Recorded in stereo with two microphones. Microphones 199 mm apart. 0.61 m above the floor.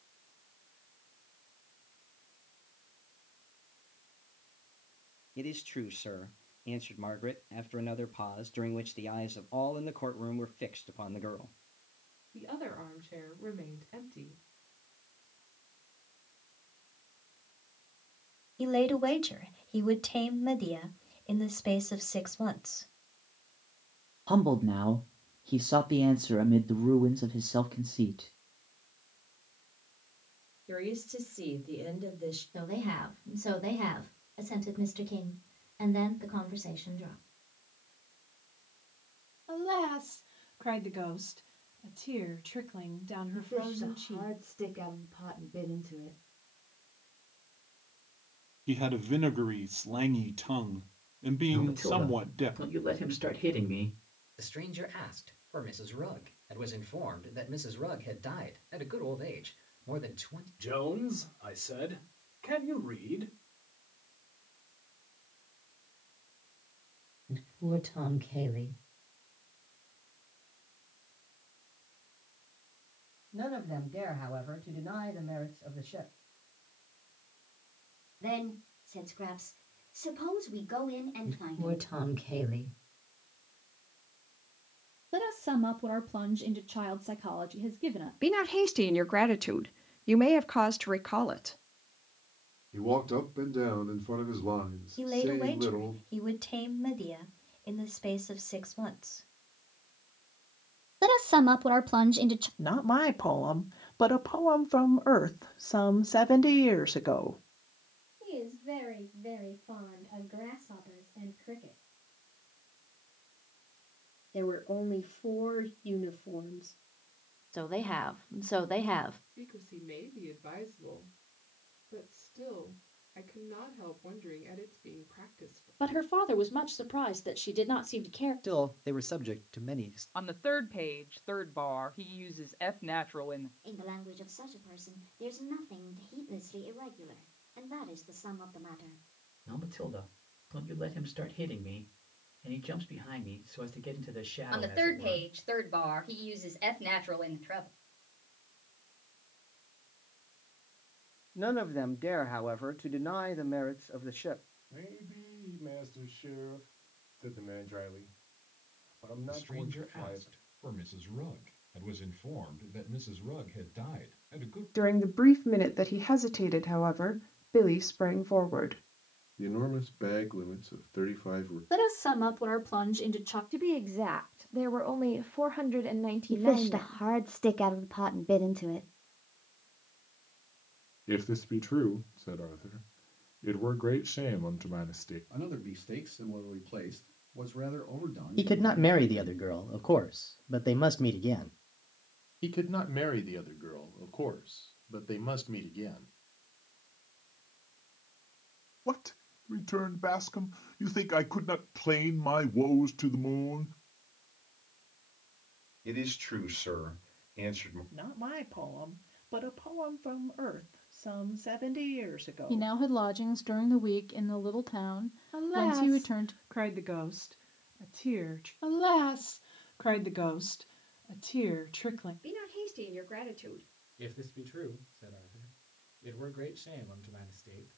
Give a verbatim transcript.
"It is true, sir," answered Margaret, after another pause, during which the eyes of all in the courtroom were fixed upon the girl. The other armchair remained empty. He laid a wager he would tame Medea in the space of six months. Humbled now, he sought the answer amid the ruins of his self-conceit. "Curious to see the end of this." "So they have, so they have," assented Mister King, and then the conversation dropped. "Alas!" cried the ghost, a tear trickling down her frozen cheek. "A hard stick out of the pot and bit into it. He had a vinegary, slangy tongue, and being no, somewhat deaf..." "Don't you let him start hitting me." The stranger asked for Missus Rugg, and was informed that Missus Rugg had died at a good old age, more than twenty... "Jones," I said, "can you read?" And poor Tom Cayley. None of them dare, however, to deny the merits of the ship. "Then," said Scraps, "suppose we go in and find him." Poor Tom Cayley. Let us sum up what our plunge into child psychology has given us. Be not hasty in your gratitude. You may have cause to recall it. He walked up and down in front of his lines. He laid a wager little. He would tame Medea in the space of six months. Let us sum up what our plunge into... Ch- Not my poem, but a poem from Earth some seventy years ago. He is very, very fond of grasshoppers and crickets. There were only four uniforms. So they have, so they have. Secrecy may be advisable, but still, I cannot help wondering at its being practiced. But her father was much surprised that she did not seem to care. Still, they were subject to many... On the third page, third bar, he uses F natural in... In the language of such a person, there's nothing heedlessly irregular, and that is the sum of the matter. Now, Matilda, don't you let him start hitting me. And he jumps behind me so as to get into the shadow. On the third page, third bar, he uses F natural in the treble. None of them dare, however, to deny the merits of the ship. "Maybe, Master Sheriff," said the man dryly. "But I'm not..." The stranger asked for Missus Rugg, and was informed that Missus Rugg had died at a good... During the brief minute that he hesitated, however, Billy sprang forward. The enormous bag limits of thirty-five were... Let us sum up what our plunge into chalk... To be exact, there were only four hundred ninety-nine... He fished a hard stick out of the pot and bit into it. "If this be true," said Arthur, "it were great shame unto mine estate." Another beefsteak, similarly placed, was rather overdone. He could not marry the other girl, of course, but they must meet again. He could not marry the other girl, of course, but they must meet again. "What?" returned Bascom. "You think I could not plain my woes to the moon?" "It is true, sir," answered... Not my poem, but a poem from Earth some seventy years ago. He now had lodgings during the week in the little town. "Alas!" Whence he returned... cried the ghost, a tear... "Alas!" cried the ghost, a tear trickling... Be not hasty in your gratitude. "If this be true," said Arthur, "it were great shame unto mine estate."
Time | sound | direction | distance
5.4 | a man speaking | 35° left (ahead or behind) | 0.7 m
12.3 | a woman speaking | 60° right (ahead or behind) | 4.5 m
18.6 | a woman speaking | centre (ahead or behind) | 2.5 m
24.3 | a man speaking | 20° right (ahead or behind) | 0.8 m
30.7 | a woman speaking | 30° right (ahead or behind) | 8 m
32.5 | a woman speaking | 45° right (ahead or behind) | 4.5 m
39.5 | a woman speaking | 30° right (ahead or behind) | 3 m
43.3 | a woman speaking | 15° right (ahead or behind) | 7 m
48.7 | a man speaking | 30° right (ahead or behind) | 1.1 m
51.5 | a man speaking | 50° right (ahead or behind) | 5 m
54.4 | a man speaking | 70° right (ahead or behind) | 2.5 m
60.6 | a man speaking | 50° right (ahead or behind) | 5 m
67.3 | a woman speaking | 10° right (ahead or behind) | 5 m
73.3 | a man speaking | 30° right (ahead or behind) | 7.5 m
78.2 | a woman speaking | 50° right (ahead or behind) | 5 m
81.2 | a woman speaking | 10° right (ahead or behind) | 4.5 m
85.1 | a woman speaking | 35° right (ahead or behind) | 0.8 m
88.2 | a woman speaking | centre (ahead or behind) | 0.6 m
92.7 | a man speaking | 25° right (ahead or behind) | 2 m
95.0 | a woman speaking | 5° left (ahead or behind) | 2.5 m
101.0 | a woman speaking | 25° right (ahead or behind) | 0.7 m
102.6 | a woman speaking | 20° left (ahead or behind) | 0.9 m
108.2 | a woman speaking | 45° right (ahead or behind) | 3.5 m
114.3 | a woman speaking | 40° left (ahead or behind) | 1.4 m
117.5 | a woman speaking | 5° left (ahead or behind) | 0.9 m
119.4 | a woman speaking | 60° right (ahead or behind) | 4 m
125.8 | a woman speaking | 35° left (ahead or behind) | 1.5 m
128.4 | a man speaking | 5° left (ahead or behind) | 0.7 m
130.2 | a woman speaking | 10° left (ahead or behind) | 0.6 m
133.6 | a woman speaking | 35° right (ahead or behind) | 2 m
139.5 | a man speaking | 25° right (ahead or behind) | 7 m
144.5 | a woman speaking | 55° right (ahead or behind) | 3 m
151.3 | a man speaking | 10° left (ahead or behind) | 0.9 m
154.7 | a man speaking | 25° right (ahead or behind) | 3.5 m
159.3 | a man speaking | 10° right (ahead or behind) | 5.5 m
164.8 | a woman speaking | 15° left (ahead or behind) | 0.9 m
169.4 | a man speaking | 30° left (ahead or behind) | 1.4 m
171.7 | a woman speaking | 15° left (ahead or behind) | 1.8 m
173.5 | a woman speaking | 10° right (ahead or behind) | 0.6 m
176.3 | a woman speaking | 5° left (ahead or behind) | 0.6 m
181.1 | a man speaking | 15° left (ahead or behind) | 1.1 m
185.3 | a man speaking | 40° right (ahead or behind) | 3 m
188.4 | a man speaking | 20° left (ahead or behind) | 0.7 m
192.4 | a man speaking | 25° left (ahead or behind) | 1.2 m
198.9 | a man speaking | 20° left (ahead or behind) | 0.7 m
205.8 | a man speaking | 55° right (ahead or behind) | 3.5 m
207.9 | a woman speaking | 45° right (ahead or behind) | 1.2 m
212.5 | a woman speaking | 20° left (ahead or behind) | 0.8 m
215.3 | a woman speaking | 5° right (ahead or behind) | 0.8 m
218.6 | a woman speaking | 25° left (ahead or behind) | 1.2 m
222.2 | a woman speaking | 40° right (ahead or behind) | 6.5 m
224.0 | a man speaking | 75° right (ahead or behind) | 3 m